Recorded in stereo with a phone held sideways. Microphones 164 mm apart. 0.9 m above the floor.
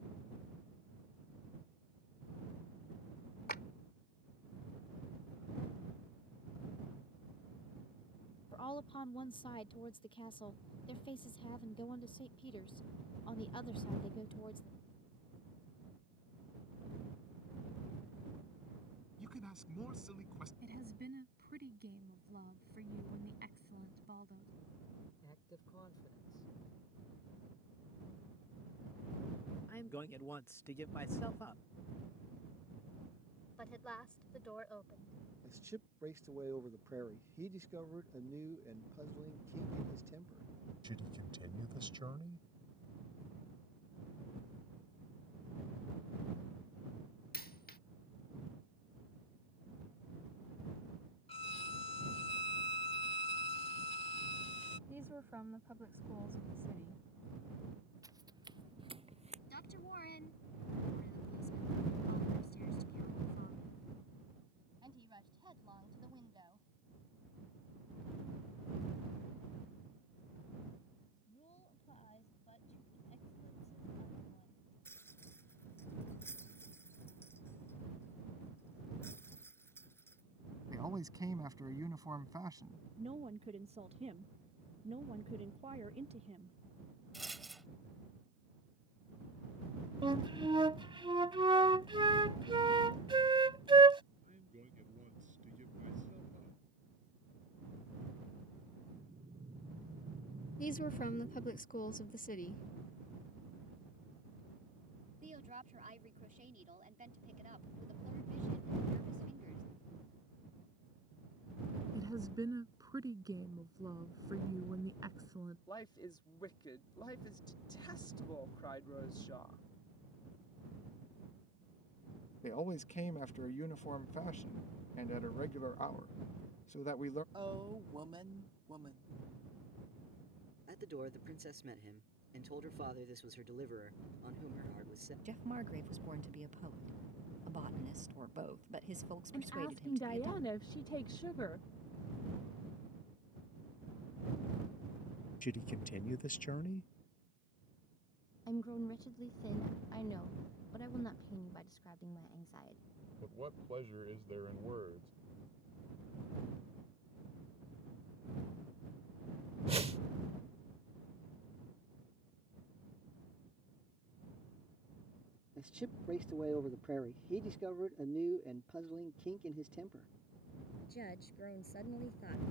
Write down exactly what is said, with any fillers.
We're all upon one side towards the castle. Their faces have and go unto Saint Peter's. On the other side they go towards them. You can ask more silly questions. It has been a pretty game of love for you and the excellent Baldo. Act of confidence. I'm going at once to give myself up. But at last the door opened. As Chip raced away over the prairie, he discovered a new and puzzling kink in his temper. Should he continue this journey? These were from the public schools of the city. Doctor Warren! Ordered the policeman, calling upstairs to carry the phone. And he rushed headlong to the window. Rule applies but to the excellences of one. They always came after a uniform fashion. No one could insult him. No one could inquire into him. I'm going at once to give myself up. These were from the public schools of the city. Theo dropped her ivory crochet needle and bent to pick it up with a blurred vision and nervous fingers. It has been a pretty game of love for you and the excellent... Life is wicked. Life is detestable, cried Rose Shaw. They always came after a uniform fashion and at a regular hour, so that we learned... Oh, woman, woman. At the door, the princess met him and told her father this was her deliverer, on whom her heart was set. Jeff Margrave was born to be a poet, a botanist, or both, but his folks persuaded him to be a doctor. Diana if she takes sugar. Should he continue this journey? I'm grown wretchedly thin, I know, but I will not pain you by describing my anxiety. But what pleasure is there in words? As Chip raced away over the prairie, he discovered a new and puzzling kink in his temper. The judge, grown suddenly thoughtful,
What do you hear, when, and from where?
3.5 s a clap: 75° left (ahead or behind)
8.5 s a woman speaking: 30° left (ahead or behind)
19.2 s a man speaking: 5° right (ahead or behind)
20.6 s a woman speaking: 80° right
25.2 s a man speaking: 25° left (ahead or behind)
29.7 s a man speaking: 15° left (ahead or behind)
33.6 s a woman speaking: 5° left (ahead or behind)
35.4 s a man speaking: 15° right (ahead or behind)
40.8 s a man speaking: 30° right (ahead or behind)
47.3 s a dropped coin: 70° left (ahead or behind)
51.3 s a violin: 40° left (ahead or behind)
54.9 s a woman speaking: 15° right (ahead or behind)
58.0 s footsteps: 20° right (ahead or behind); by 59.4 s 45° right (ahead or behind)
59.5 s a woman speaking: 85° left
64.8 s a woman speaking: 30° right (ahead or behind)
71.3 s a woman speaking: 40° left (ahead or behind)
74.8 s a rattle: 15° left (ahead or behind)
80.7 s a man speaking: 20° right (ahead or behind)
83.0 s a woman speaking: 40° right (ahead or behind)
87.1 s a rattle: centre (ahead or behind)
90.0 s a flute: 30° right (ahead or behind)
94.2 s a man speaking: 50° right (ahead or behind)
98.9 s breathing: 70° right (ahead or behind)
100.6 s a woman speaking: 55° left (ahead or behind)
105.2 s a woman speaking: 50° right (ahead or behind)
111.9 s a woman speaking: 20° right (ahead or behind)
115.7 s a woman speaking: 25° left (ahead or behind)
122.4 s a man speaking: 45° left (ahead or behind)
127.3 s a woman speaking: 30° right (ahead or behind)
130.7 s a man speaking: 75° right (ahead or behind)
135.2 s a woman speaking: 50° right (ahead or behind)
139.3 s a woman speaking: 25° left (ahead or behind)
145.4 s a man speaking: 55° left (ahead or behind)
148.5 s a woman speaking: 25° left (ahead or behind)
153.2 s a man speaking: 40° right (ahead or behind)
159.7 s a whoosh: 35° right (ahead or behind)
165.6 s a man speaking: 5° right (ahead or behind)
170.8 s a woman speaking: 70° left (ahead or behind)